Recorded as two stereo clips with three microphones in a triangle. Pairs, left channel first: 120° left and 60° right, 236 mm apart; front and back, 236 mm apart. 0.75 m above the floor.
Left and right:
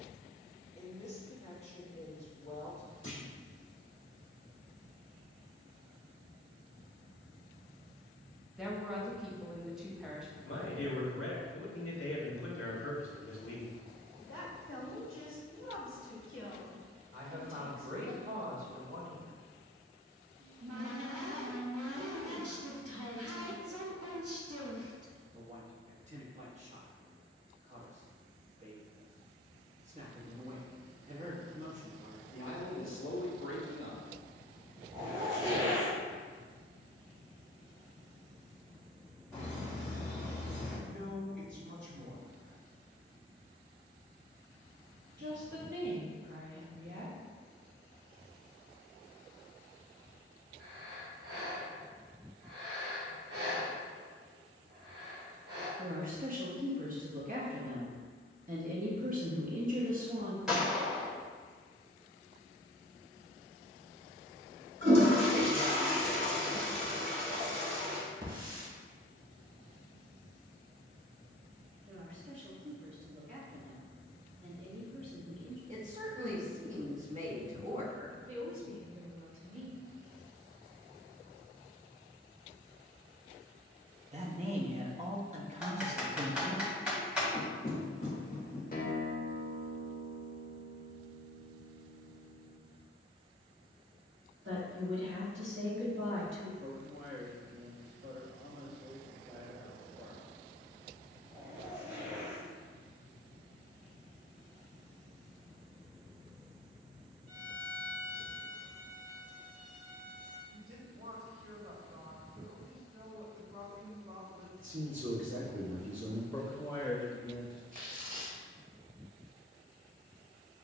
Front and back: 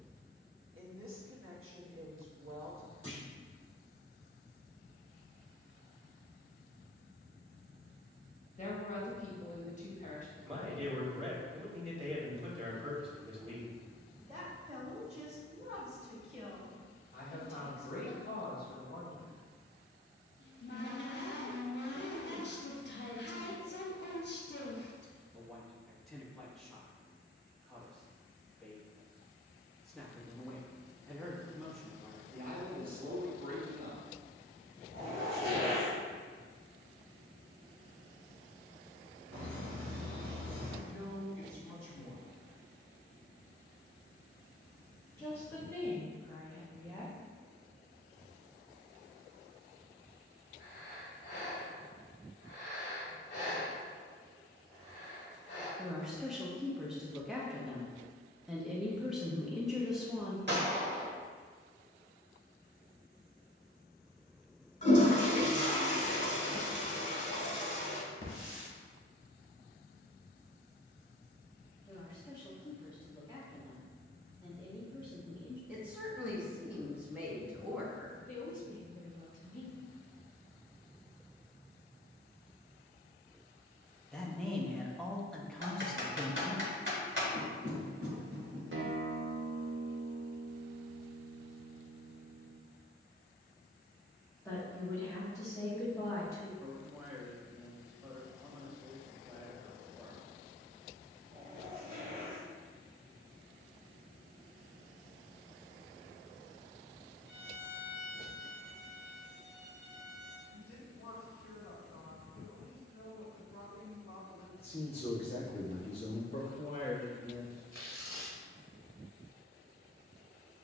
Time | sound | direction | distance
0.8 | a woman speaking | 175° left | 1.1 m
3.0 | a clunk | 150° left | 1.2 m
8.6 | a woman speaking | 25° left | 0.9 m
10.4 | a man speaking | 115° left | 1.2 m
14.2 | a woman speaking | 125° left | 1.4 m
17.1 | a man speaking | 50° right | 1.8 m
20.4 | a cupboard door | 45° right | 0.7 m
25.3 | a man speaking | 90° right | 1.2 m
32.3 | a man speaking | 135° left | 1.1 m
34.9 | a zipper | 30° right | 1.3 m
39.3 | laughter | 160° right | 1.2 m
40.9 | a man speaking | 20° right | 2.0 m
45.2 | a woman speaking | 80° right | 0.8 m
50.6 | breathing | 45° right | 1.6 m
55.8 | a woman speaking | 95° right | 0.7 m
60.5 | a gunshot | 145° right | 1.4 m
64.8 | a toilet flushing | 50° right | 1.0 m
68.2 | a hiss | 10° right | 1.4 m
71.9 | a woman speaking | 65° right | 1.5 m
75.7 | a woman speaking | 100° right | 1.2 m
78.3 | a woman speaking | 50° right | 1.2 m
84.1 | a man speaking | 85° right | 0.7 m
85.6 | typing on a keyboard | 145° right | 1.2 m
87.3 | knocking | 170° left | 1.7 m
88.7 | a guitar | 160° left | 0.6 m
94.5 | a woman speaking | 75° right | 1.5 m
96.6 | a man speaking | 95° right | 1.1 m
101.3 | a zipper | 140° right | 1.2 m
107.3 | a violin | 155° right | 1.2 m
110.5 | a woman speaking | 50° right | 1.9 m
114.6 | a man speaking | 60° right | 1.7 m
116.3 | a man speaking | 45° left | 0.6 m
117.7 | tearing paper | 5° right | 1.0 m